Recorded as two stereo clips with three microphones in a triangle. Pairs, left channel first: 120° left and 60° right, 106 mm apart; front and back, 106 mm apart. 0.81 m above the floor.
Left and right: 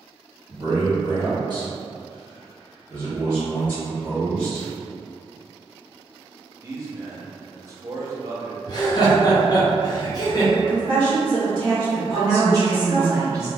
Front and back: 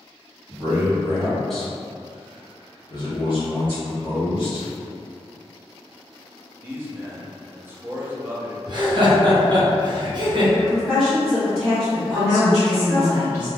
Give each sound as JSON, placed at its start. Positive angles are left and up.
{"t": 0.5, "sound": "a man speaking", "azimuth_deg": -100, "distance_m": 1.3}
{"t": 6.6, "sound": "a man speaking", "azimuth_deg": -115, "distance_m": 0.6}
{"t": 8.7, "sound": "laughter", "azimuth_deg": 155, "distance_m": 0.7}
{"t": 10.5, "sound": "a woman speaking", "azimuth_deg": -85, "distance_m": 1.7}
{"t": 12.1, "sound": "a woman speaking", "azimuth_deg": -105, "distance_m": 1.1}